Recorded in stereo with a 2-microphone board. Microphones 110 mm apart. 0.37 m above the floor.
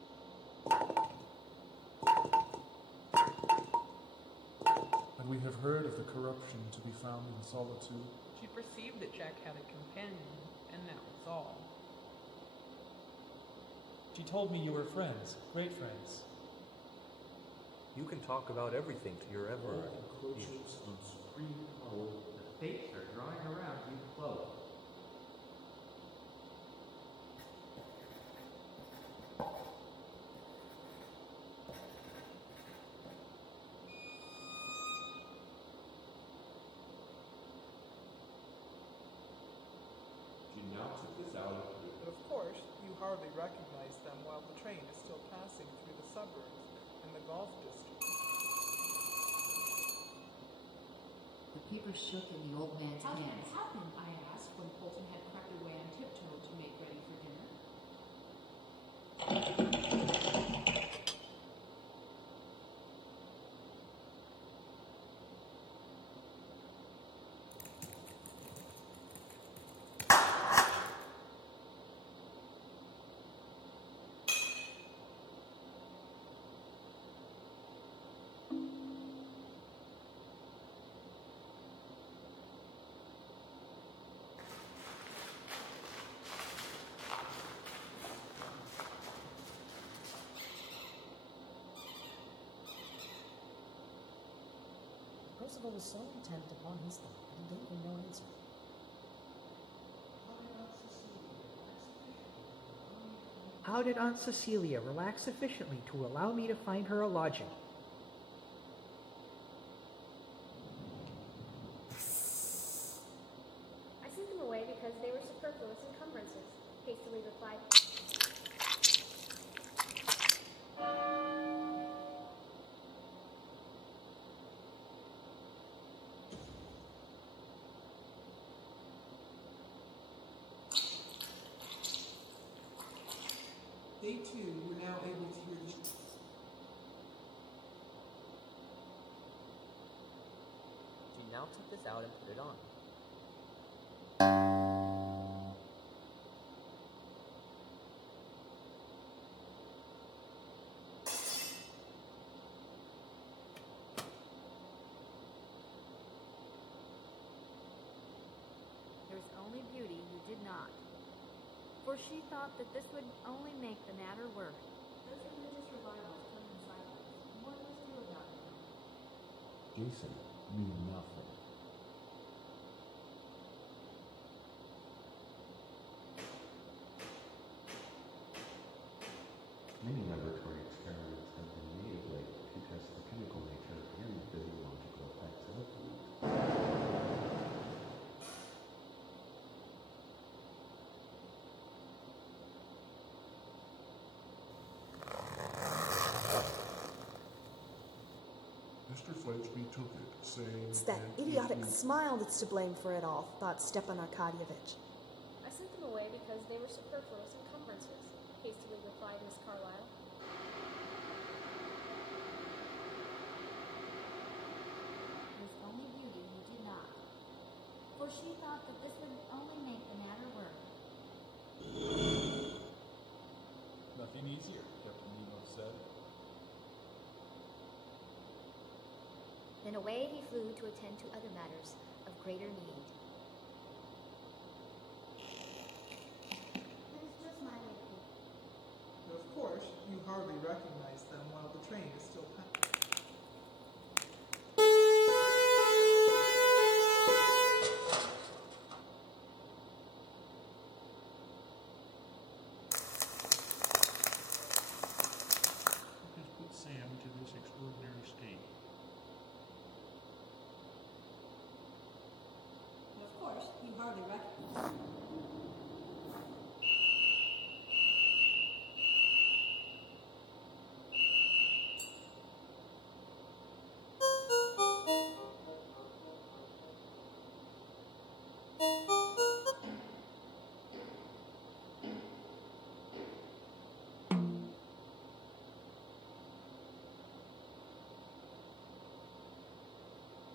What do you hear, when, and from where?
0.7 s knocking: 20° right (ahead or behind), 0.6 m
5.2 s a man speaking: 45° right (ahead or behind), 1.6 m
8.4 s a woman speaking: 10° left (ahead or behind), 1.5 m
14.2 s a man speaking: 55° left (ahead or behind), 1.7 m
17.9 s a man speaking: 25° left (ahead or behind), 1.3 m
19.6 s a man speaking: 20° left (ahead or behind), 6 m
22.4 s a man speaking: 5° right (ahead or behind), 4 m
27.4 s writing: 15° left (ahead or behind), 4.5 m
33.9 s a violin: 15° right (ahead or behind), 3 m
40.5 s a man speaking: 60° right (ahead or behind), 8 m
42.0 s a woman speaking: 20° right (ahead or behind), 1.7 m
48.0 s a phone ringing: 65° right (ahead or behind), 1.6 m
51.5 s a woman speaking: 45° left (ahead or behind), 4 m
53.0 s a woman speaking: 55° right (ahead or behind), 4.5 m
59.2 s typing on a keyboard: 45° left (ahead or behind), 2.5 m
60.9 s a clink: 5° right (ahead or behind), 0.8 m
67.5 s typing on a keyboard: 20° left (ahead or behind), 1.7 m
70.1 s a clap: 30° left (ahead or behind), 2 m
74.3 s breaking glass: 60° right (ahead or behind), 9 m
78.5 s a ringtone: 20° left (ahead or behind), 0.8 m
84.4 s footsteps: 25° right (ahead or behind), 8 m; by 90.2 s 40° left (ahead or behind), 9 m
90.3 s a squeak: 45° left (ahead or behind), 5 m
95.3 s a man speaking: 35° right (ahead or behind), 1.8 m
100.2 s a man speaking: 65° right (ahead or behind), 7.5 m
103.6 s a man speaking: 15° left (ahead or behind), 0.8 m
110.5 s snoring: 65° left (ahead or behind), 2.5 m
111.9 s a hiss: 30° left (ahead or behind), 3 m
114.0 s a woman speaking: 15° left (ahead or behind), 1.5 m
117.7 s chewing: 5° left (ahead or behind), 0.6 m
120.8 s a bell: 50° right (ahead or behind), 8.5 m
126.3 s a pop: 75° left (ahead or behind), 5.5 m
130.7 s chewing: 50° right (ahead or behind), 4.5 m
134.0 s a woman speaking: 60° right (ahead or behind), 4.5 m
135.8 s a dropped coin: 45° left (ahead or behind), 3.5 m
141.1 s a man speaking: 40° left (ahead or behind), 1.1 m
144.2 s a guitar: 40° right (ahead or behind), 0.9 m
151.1 s breaking glass: 35° right (ahead or behind), 8 m
153.6 s a microwave: centre (ahead or behind), 1.2 m
159.1 s a woman speaking: 15° left (ahead or behind), 0.8 m
165.1 s a woman speaking: 20° left (ahead or behind), 4 m
169.8 s a man speaking: 45° left (ahead or behind), 1.6 m
176.2 s a gunshot: 10° right (ahead or behind), 7.5 m
179.8 s a man speaking: 30° right (ahead or behind), 3.5 m
186.2 s an explosion: 45° right (ahead or behind), 9 m
188.2 s a cupboard door: 20° left (ahead or behind), 8.5 m
194.5 s a zipper: 30° right (ahead or behind), 0.8 m
198.9 s a man speaking: 25° right (ahead or behind), 2 m
200.7 s a woman speaking: 35° right (ahead or behind), 1.0 m
205.4 s a woman speaking: 45° right (ahead or behind), 1.5 m
210.2 s boiling: 55° right (ahead or behind), 8.5 m
215.4 s a woman speaking: 45° left (ahead or behind), 2.5 m
221.6 s a whoosh: 75° right (ahead or behind), 1.4 m
223.9 s a man speaking: 50° left (ahead or behind), 2.5 m
229.6 s a woman speaking: 5° left (ahead or behind), 1.4 m
235.2 s a squeak: 60° right (ahead or behind), 2.0 m
236.9 s a woman speaking: 5° right (ahead or behind), 4 m
239.1 s a woman speaking: 30° left (ahead or behind), 4 m
242.5 s tapping: 20° left (ahead or behind), 0.5 m
244.6 s a siren: 45° right (ahead or behind), 9 m; by 247.5 s 55° right (ahead or behind), 7 m
247.6 s crushing: 45° right (ahead or behind), 1.0 m
252.7 s frying: 25° left (ahead or behind), 0.8 m
256.0 s a man speaking: 5° right (ahead or behind), 2.5 m
263.0 s a woman speaking: 60° right (ahead or behind), 3.5 m
264.4 s footsteps: 15° right (ahead or behind), 0.8 m; by 266.5 s 30° left (ahead or behind), 3 m
266.6 s a fire alarm: 45° right (ahead or behind), 3.5 m
271.8 s tapping: 50° left (ahead or behind), 3 m
274.0 s a ringtone: 60° left (ahead or behind), 0.6 m
279.6 s ticking: 50° right (ahead or behind), 1.9 m
284.1 s a snare drum: 20° right (ahead or behind), 0.6 m